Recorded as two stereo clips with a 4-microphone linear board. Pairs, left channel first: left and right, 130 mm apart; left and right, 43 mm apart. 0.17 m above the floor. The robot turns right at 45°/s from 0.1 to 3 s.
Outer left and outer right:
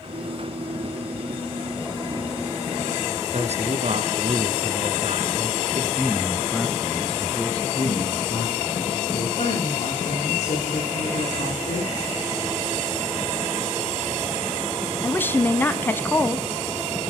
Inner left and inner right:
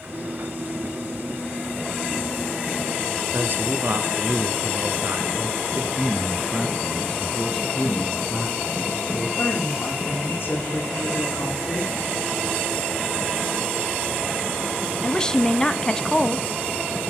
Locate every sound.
3.3 s a man speaking: 55° right (ahead or behind), 2 m
6.0 s a man speaking: 10° left (ahead or behind), 2.0 m
7.8 s a man speaking: 50° left (ahead or behind), 5 m
9.4 s a woman speaking: 55° left (ahead or behind), 9.5 m
15.0 s a woman speaking: 15° left (ahead or behind), 1.0 m